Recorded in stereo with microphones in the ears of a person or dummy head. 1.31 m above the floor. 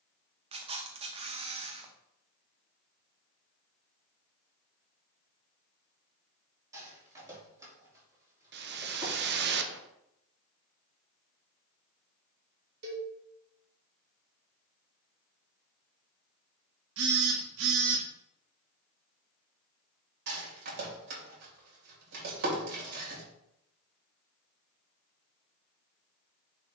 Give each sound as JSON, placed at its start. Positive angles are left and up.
{"t": 0.5, "sound": "a camera shutter", "side_deg": -30, "distance_m": 0.7}
{"t": 6.7, "sound": "a rattle", "side_deg": -20, "distance_m": 3.0}
{"t": 8.5, "sound": "a whoosh", "side_deg": -55, "distance_m": 0.8}
{"t": 12.8, "sound": "a cowbell", "side_deg": -65, "distance_m": 3.0}
{"t": 17.0, "sound": "a phone buzzing", "side_deg": -70, "distance_m": 1.4}
{"t": 20.3, "sound": "a rattle", "side_deg": -65, "distance_m": 3.0}